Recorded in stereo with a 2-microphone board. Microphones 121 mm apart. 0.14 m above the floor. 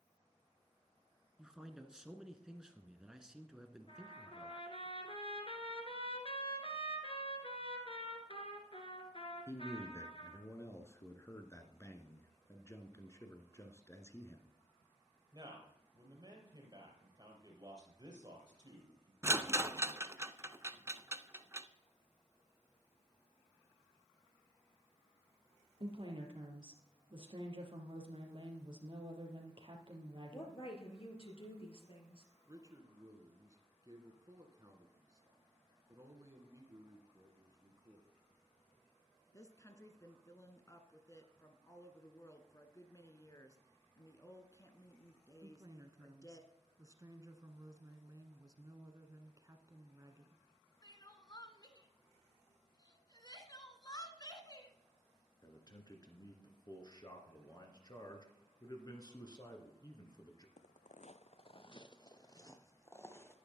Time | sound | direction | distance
1.4 | a man speaking | 5° right (ahead or behind) | 1.3 m
3.9 | a trumpet | 50° left (ahead or behind) | 2.0 m
9.5 | a man speaking | 25° left (ahead or behind) | 1.3 m
15.3 | a man speaking | 35° right (ahead or behind) | 4.5 m
19.2 | a rattle | 25° right (ahead or behind) | 0.6 m
25.8 | a woman speaking | 45° right (ahead or behind) | 3 m
30.3 | a woman speaking | 50° left (ahead or behind) | 3 m
32.5 | a man speaking | 30° right (ahead or behind) | 1.8 m
39.3 | a woman speaking | 25° left (ahead or behind) | 1.2 m
45.4 | a woman speaking | 30° right (ahead or behind) | 1.3 m
50.8 | crying | 35° left (ahead or behind) | 1.0 m
55.4 | a man speaking | 35° left (ahead or behind) | 2.0 m
60.6 | footsteps | 70° left (ahead or behind) | 0.5 m